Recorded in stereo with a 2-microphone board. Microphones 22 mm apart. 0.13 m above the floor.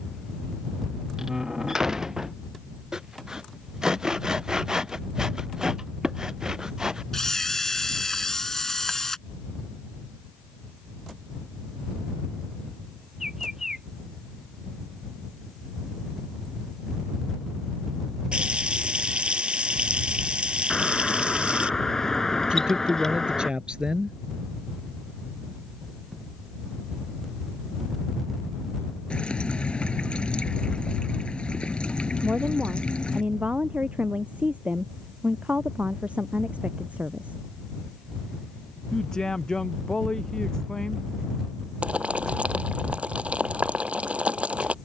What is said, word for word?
Keep it to one of the chaps then. More than once, an involuntary trembling seized them when called upon for some unexpected service. "You damn young bully!" he exclaimed.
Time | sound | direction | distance
1.2 | a door slam | 20° right (ahead or behind) | ?
2.9 | sawing | 30° right (ahead or behind) | ?
7.1 | a camera shutter | 20° left (ahead or behind) | ?
13.2 | a bird | 20° right (ahead or behind) | ?
18.3 | a running tap | 55° right (ahead or behind) | ?
20.7 | a doorbell | 25° left (ahead or behind) | ?
22.5 | a man speaking | 45° right (ahead or behind) | ?
29.1 | dripping | 55° left (ahead or behind) | ?
32.2 | a woman speaking | 80° right | ?
38.9 | a man speaking | 30° left (ahead or behind) | ?
41.8 | boiling | 70° right (ahead or behind) | ?